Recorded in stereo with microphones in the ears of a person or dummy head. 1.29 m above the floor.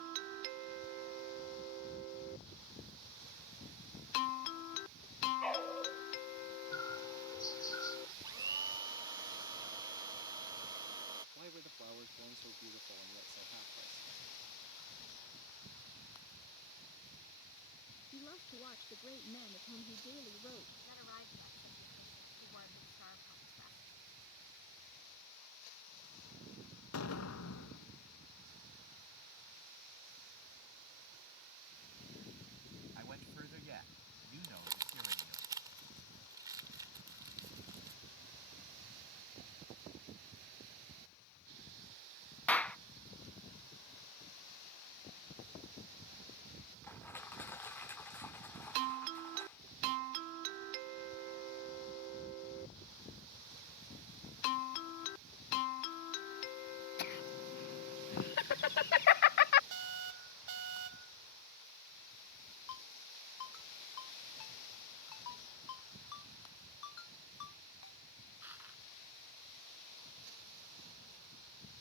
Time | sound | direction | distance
5.4 | a dog barking | 5° left (ahead or behind) | ?
6.7 | a bird | 20° left (ahead or behind) | ?
8.2 | a blender | 20° right (ahead or behind) | ?
11.3 | a man speaking | 55° right (ahead or behind) | ?
18.1 | a woman speaking | 20° left (ahead or behind) | ?
20.8 | a woman speaking | 70° left (ahead or behind) | ?
26.9 | an explosion | 80° left | ?
33.0 | a man speaking | 60° right (ahead or behind) | ?
34.4 | crumpling | 15° right (ahead or behind) | ?
42.5 | a clap | 10° left (ahead or behind) | ?
46.8 | crushing | 10° left (ahead or behind) | ?
57.0 | laughter | 55° left (ahead or behind) | ?
59.7 | an alarm | 65° right (ahead or behind) | ?
62.7 | a ringtone | 90° left | ?
68.4 | crushing | 10° right (ahead or behind) | ?